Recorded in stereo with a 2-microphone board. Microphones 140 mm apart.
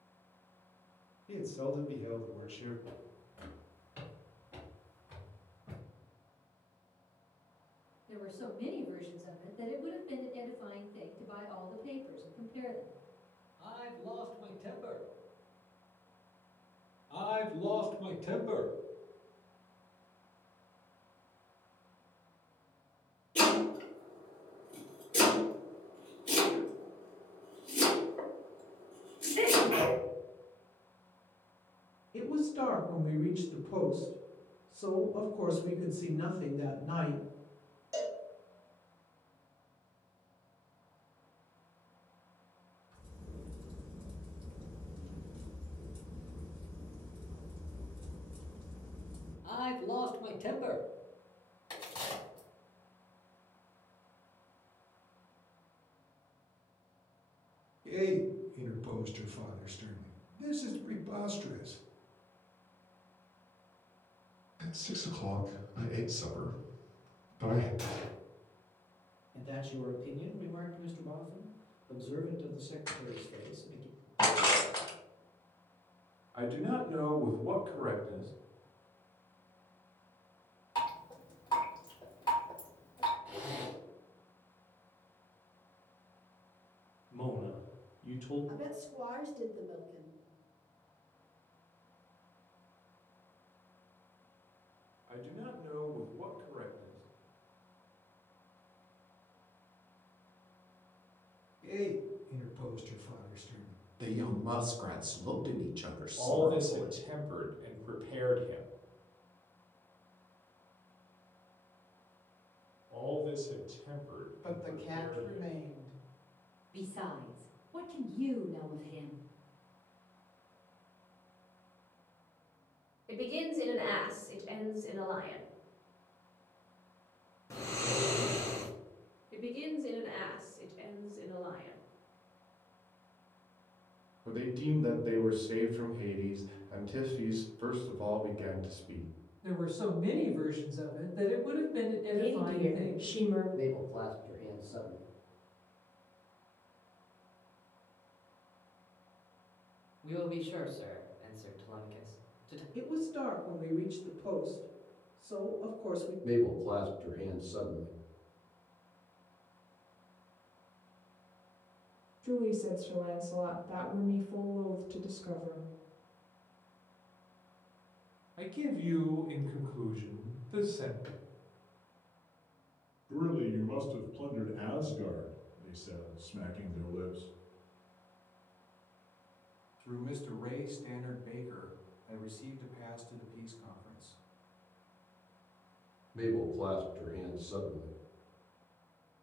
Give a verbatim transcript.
He had seldom beheld the word cheerful. There were so many versions of it that it would have been an edifying thing to buy all the papers and compare them. I've lost my temper. I've lost my temper. It was dark when we reached the post, so of course we could see nothing that night. I've lost my temper. Hey, interposed her father sternly. This is preposterous. At six o'clock, I ate supper, but I... And that's your opinion, remarked Mister Boffin, observant of the secretary's face. I do not know with what correctness Mona, you told... I bet Squires did the milking. I do not know with what correctness. Hey, interposed her father sternly. The young muskrats looked at each other All this had tempered and prepared him. All this had tempered. But the cat remained. Besides, what can you know of him? It begins in an ass, it ends in a lion. It begins in an ass, it ends in a lion. When they deemed that they were saved from Hades, Antiphanes first of all began to speak. There were so many versions of it that it would have been an edifying hey thing. She murmured. Mabel clasped her hands suddenly. We will be sure, sir, answered Telemachus. It was dark when we reached the post, so of course we... Mabel clasped her hands suddenly. Truly, said Sir Lancelot, that were me full loath to discover. I give you, in conclusion, this sentence. Surely you must have plundered Asgard, they said, smacking their lips. Through Mister Ray Stannard Baker, I received a pass to the peace conference. Mabel clasped her hands suddenly.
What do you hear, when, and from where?
1.3 s a man speaking: 50° left (ahead or behind), 0.7 m
2.9 s footsteps: 10° right (ahead or behind), 1.8 m; by 5.8 s 20° right (ahead or behind), 1.8 m
8.1 s a woman speaking: 50° left (ahead or behind), 1.0 m
13.6 s a man speaking: 5° right (ahead or behind), 1.1 m
17.1 s a man speaking: 55° left (ahead or behind), 1.0 m
23.4 s chopping: 10° left (ahead or behind), 1.5 m
29.4 s a sneeze: 45° right (ahead or behind), 0.8 m
32.1 s a woman speaking: 60° left (ahead or behind), 0.7 m
37.9 s a cowbell: 25° right (ahead or behind), 0.6 m
42.9 s a crack: 40° right (ahead or behind), 1.0 m
49.4 s a man speaking: 80° left, 0.6 m
51.7 s a crack: 30° left (ahead or behind), 1.8 m
57.9 s a man speaking: 45° right (ahead or behind), 0.8 m
64.6 s a man speaking: 60° right (ahead or behind), 1.5 m
67.8 s a gunshot: 5° right (ahead or behind), 0.7 m
69.3 s a man speaking: 45° left (ahead or behind), 1.0 m
72.9 s crushing: 30° left (ahead or behind), 1.5 m
76.3 s a man speaking: 40° right (ahead or behind), 1.0 m
80.8 s dripping: 35° left (ahead or behind), 1.2 m
83.2 s a zipper: 10° right (ahead or behind), 1.0 m
87.1 s a man speaking: 65° left (ahead or behind), 0.7 m
88.5 s a woman speaking: 65° right (ahead or behind), 0.8 m
95.1 s a man speaking: 55° right (ahead or behind), 0.6 m
101.6 s a man speaking: 35° left (ahead or behind), 1.4 m
104.0 s a woman speaking: 35° right (ahead or behind), 0.6 m
106.2 s a man speaking: 40° right (ahead or behind), 0.7 m
112.9 s a man speaking: 65° right (ahead or behind), 1.3 m
114.4 s a woman speaking: 30° left (ahead or behind), 1.5 m
116.7 s a woman speaking: 80° right, 1.1 m
123.1 s a woman speaking: 20° right (ahead or behind), 1.0 m
127.5 s snoring: 25° left (ahead or behind), 0.6 m
129.3 s a woman speaking: 40° left (ahead or behind), 1.0 m
134.2 s a man speaking: 40° right (ahead or behind), 0.8 m
139.4 s a woman speaking: 30° right (ahead or behind), 1.1 m
142.1 s a woman speaking: 35° left (ahead or behind), 0.7 m
143.6 s a man speaking: 70° left (ahead or behind), 0.8 m
150.0 s a man speaking: 45° left (ahead or behind), 0.8 m
152.7 s a woman speaking: 40° right (ahead or behind), 0.9 m
156.2 s a man speaking: 65° right (ahead or behind), 1.1 m
162.2 s a woman speaking: 40° right (ahead or behind), 1.1 m
168.4 s a man speaking: 35° right (ahead or behind), 0.6 m
171.0 s a drawer: 25° left (ahead or behind), 1.0 m
173.1 s a man speaking: 60° right (ahead or behind), 1.3 m
179.8 s a man speaking: 40° left (ahead or behind), 0.7 m
186.1 s a man speaking: 5° right (ahead or behind), 0.9 m